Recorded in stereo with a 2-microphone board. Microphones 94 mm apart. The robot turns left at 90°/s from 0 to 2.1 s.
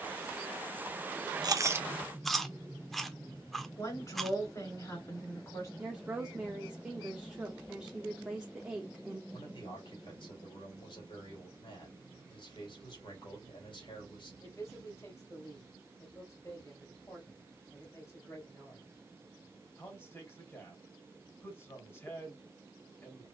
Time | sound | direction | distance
1.4 | chewing | 45° right (ahead or behind) | 0.5 m
3.8 | a woman speaking | 35° left (ahead or behind) | 2.5 m
5.8 | a woman speaking | 10° right (ahead or behind) | 1.0 m
9.3 | a man speaking | 60° left (ahead or behind) | 2.5 m
14.4 | a man speaking | 35° left (ahead or behind) | 2.5 m
19.8 | a man speaking | 25° left (ahead or behind) | 2 m